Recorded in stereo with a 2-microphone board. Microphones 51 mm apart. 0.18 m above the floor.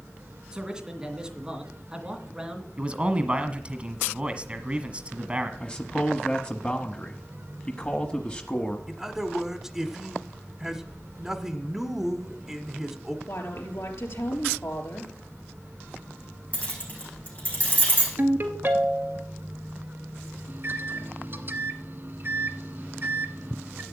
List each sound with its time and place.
0.5 s a man speaking: 15° right (ahead or behind), 2 m
2.8 s a man speaking: 25° right (ahead or behind), 1.4 m
5.6 s a man speaking: 25° left (ahead or behind), 1.0 m
8.9 s a man speaking: 5° right (ahead or behind), 1.1 m
13.2 s a woman speaking: 65° left (ahead or behind), 3.5 m
16.5 s keys jangling: 30° left (ahead or behind), 6.5 m
18.2 s a ringtone: 45° right (ahead or behind), 1.7 m
20.5 s a microwave: 45° right (ahead or behind), 1.4 m